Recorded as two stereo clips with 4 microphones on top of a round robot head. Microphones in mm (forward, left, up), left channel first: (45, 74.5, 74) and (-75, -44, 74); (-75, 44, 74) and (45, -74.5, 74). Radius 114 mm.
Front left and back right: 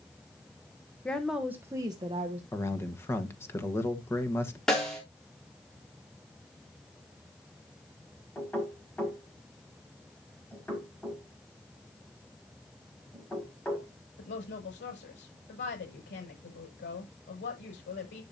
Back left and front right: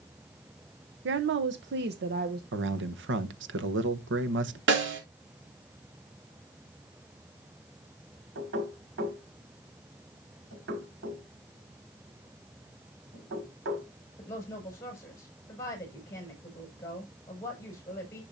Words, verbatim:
Grandma was pleased that I was around. In front stood a little gray mustache. Most noble sorceress, provided you can make the world go, of what use will it be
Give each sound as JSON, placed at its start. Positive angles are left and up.
{"t": 1.1, "sound": "a woman speaking", "azimuth_deg": -40, "distance_m": 0.8}
{"t": 2.5, "sound": "a man speaking", "azimuth_deg": -35, "distance_m": 1.3}
{"t": 4.7, "sound": "a snare drum", "azimuth_deg": -45, "distance_m": 3.5}
{"t": 8.3, "sound": "knocking", "azimuth_deg": -40, "distance_m": 5.0}
{"t": 14.2, "sound": "a woman speaking", "azimuth_deg": 60, "distance_m": 6.0}